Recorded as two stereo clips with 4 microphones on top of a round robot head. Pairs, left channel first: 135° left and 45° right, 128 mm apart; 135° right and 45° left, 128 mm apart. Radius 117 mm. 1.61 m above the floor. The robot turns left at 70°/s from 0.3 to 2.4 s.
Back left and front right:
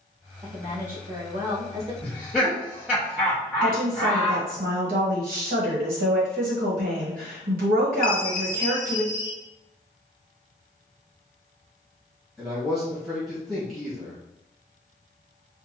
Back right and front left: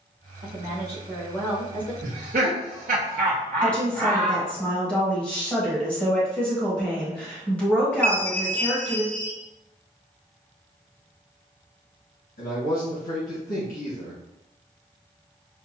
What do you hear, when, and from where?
0.4 s a woman speaking: 10° left, 1.3 m; by 1.9 s 95° right, 1.3 m
2.0 s laughter: 65° left, 0.7 m; by 4.5 s 40° left, 0.7 m
3.6 s a woman speaking: 55° right, 1.2 m
8.0 s a chime: 145° left, 0.7 m
12.4 s a man speaking: 130° right, 1.5 m